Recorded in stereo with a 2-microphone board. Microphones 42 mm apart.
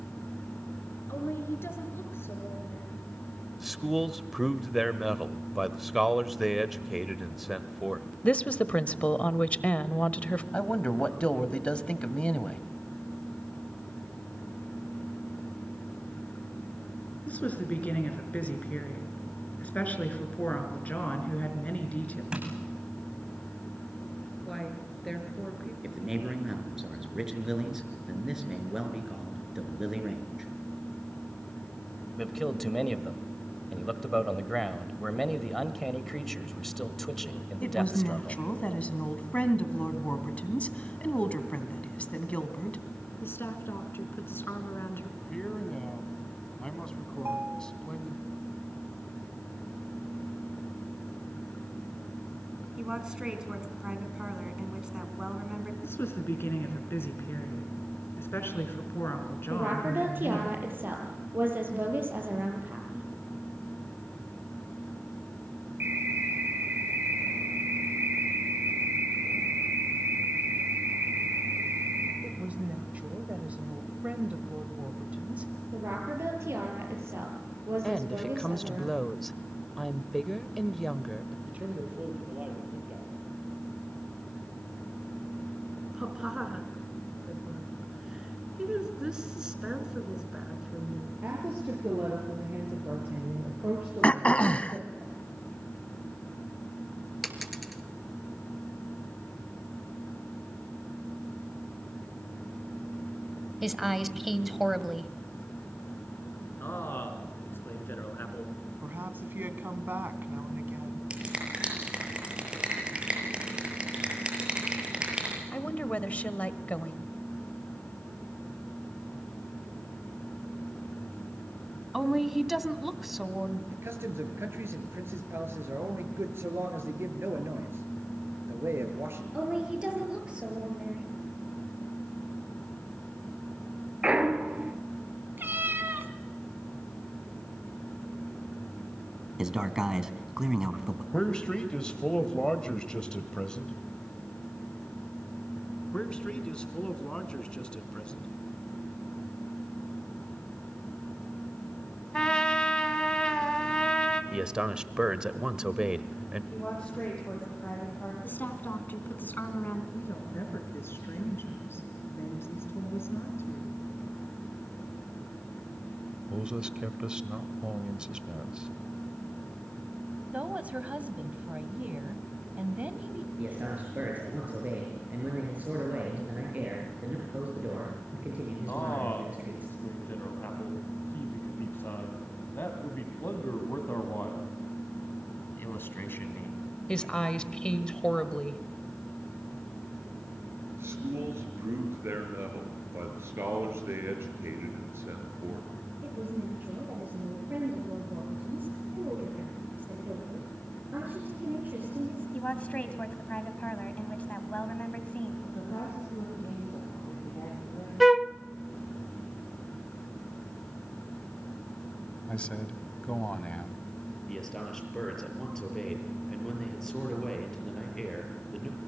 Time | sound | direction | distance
1.1 | a woman speaking | 75° left (ahead or behind) | 5 m
3.6 | a man speaking | 5° right (ahead or behind) | 0.9 m
8.2 | a woman speaking | 35° left (ahead or behind) | 1.0 m
10.5 | a man speaking | 25° left (ahead or behind) | 1.7 m
17.3 | a woman speaking | 35° left (ahead or behind) | 5 m
22.3 | tapping | 25° right (ahead or behind) | 8 m
24.4 | a woman speaking | 5° left (ahead or behind) | 5 m
25.8 | a man speaking | 10° right (ahead or behind) | 5 m
32.2 | a man speaking | 5° left (ahead or behind) | 1.7 m
37.6 | a woman speaking | 35° left (ahead or behind) | 2.5 m
43.2 | a woman speaking | 65° left (ahead or behind) | 3 m
45.2 | a man speaking | 20° left (ahead or behind) | 2 m
47.1 | a ringtone | 65° right (ahead or behind) | 2 m
52.8 | a woman speaking | 20° right (ahead or behind) | 3.5 m
55.8 | a woman speaking | 65° left (ahead or behind) | 4.5 m
59.5 | a woman speaking | 55° right (ahead or behind) | 6.5 m
65.8 | an alarm | 60° right (ahead or behind) | 9 m
72.2 | a woman speaking | 35° right (ahead or behind) | 1.4 m
75.7 | a woman speaking | 80° right | 7 m
77.8 | a woman speaking | 5° left (ahead or behind) | 0.8 m
81.5 | a man speaking | 35° right (ahead or behind) | 6.5 m
85.9 | a woman speaking | 20° right (ahead or behind) | 3.5 m
91.2 | a woman speaking | 50° right (ahead or behind) | 5.5 m
94.0 | throat clearing | 30° left (ahead or behind) | 1.0 m
97.2 | a dropped coin | centre (ahead or behind) | 2.5 m
103.6 | a woman speaking | 5° right (ahead or behind) | 1.7 m
106.6 | a man speaking | 60° left (ahead or behind) | 4.5 m
108.8 | a woman speaking | 55° right (ahead or behind) | 2 m
111.1 | a finger snap | 25° right (ahead or behind) | 7 m
115.5 | a woman speaking | 35° left (ahead or behind) | 1.3 m
121.9 | a woman speaking | 5° right (ahead or behind) | 2.0 m
123.7 | a man speaking | 70° right (ahead or behind) | 4.5 m
129.3 | a woman speaking | 25° right (ahead or behind) | 7.5 m
134.0 | a clunk | 30° right (ahead or behind) | 2.5 m
135.4 | a cat meowing | 60° right (ahead or behind) | 1.6 m
139.4 | a man speaking | 15° right (ahead or behind) | 2 m
141.1 | a man speaking | 20° left (ahead or behind) | 1.4 m
145.9 | a man speaking | 25° left (ahead or behind) | 2.5 m
152.1 | a trumpet | 20° left (ahead or behind) | 1.8 m
154.3 | a man speaking | 20° right (ahead or behind) | 0.9 m
156.5 | a woman speaking | 20° left (ahead or behind) | 9.5 m
158.2 | a woman speaking | 50° left (ahead or behind) | 3.5 m
159.9 | a woman speaking | 70° left (ahead or behind) | 5 m
166.3 | a man speaking | 20° right (ahead or behind) | 1.0 m
170.3 | a woman speaking | 35° right (ahead or behind) | 1.9 m
173.4 | a man speaking | 40° right (ahead or behind) | 6 m
178.7 | a man speaking | 60° left (ahead or behind) | 2.5 m
185.5 | a man speaking | 60° left (ahead or behind) | 2.5 m
186.9 | a woman speaking | 20° left (ahead or behind) | 1.6 m
190.8 | a man speaking | 75° right (ahead or behind) | 5.5 m
196.0 | a woman speaking | 50° right (ahead or behind) | 7 m
202.3 | a woman speaking | 35° left (ahead or behind) | 1.8 m
205.4 | a woman speaking | 75° left (ahead or behind) | 9.5 m
208.0 | a flute | centre (ahead or behind) | 0.5 m
212.3 | a man speaking | 30° left (ahead or behind) | 1.7 m
214.3 | a man speaking | 10° left (ahead or behind) | 6.5 m